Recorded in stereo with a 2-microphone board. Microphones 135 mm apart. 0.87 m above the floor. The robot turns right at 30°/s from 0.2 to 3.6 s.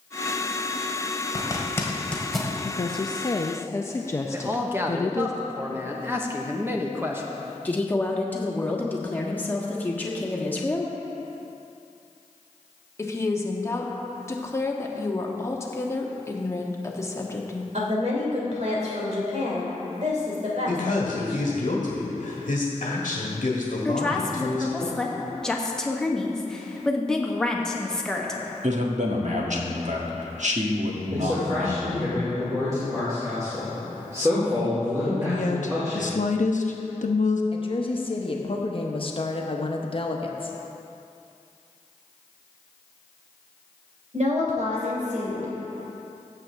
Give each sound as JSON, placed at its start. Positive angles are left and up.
{"t": 1.4, "sound": "a zipper", "side_deg": 30, "distance_m": 1.8}
{"t": 2.6, "sound": "a woman speaking", "side_deg": 40, "distance_m": 0.5}
{"t": 4.3, "sound": "a man speaking", "side_deg": -15, "distance_m": 1.0}
{"t": 7.7, "sound": "a woman speaking", "side_deg": 10, "distance_m": 1.4}
{"t": 13.0, "sound": "a woman speaking", "side_deg": 20, "distance_m": 1.2}
{"t": 17.7, "sound": "a woman speaking", "side_deg": -60, "distance_m": 3.0}
{"t": 20.7, "sound": "a man speaking", "side_deg": 65, "distance_m": 1.6}
{"t": 23.9, "sound": "a woman speaking", "side_deg": 5, "distance_m": 1.2}
{"t": 28.6, "sound": "a man speaking", "side_deg": -60, "distance_m": 1.5}
{"t": 31.1, "sound": "a man speaking", "side_deg": -25, "distance_m": 2.5}
{"t": 35.2, "sound": "a woman speaking", "side_deg": 65, "distance_m": 0.9}
{"t": 37.5, "sound": "a woman speaking", "side_deg": 40, "distance_m": 1.0}
{"t": 44.1, "sound": "a woman speaking", "side_deg": -60, "distance_m": 3.0}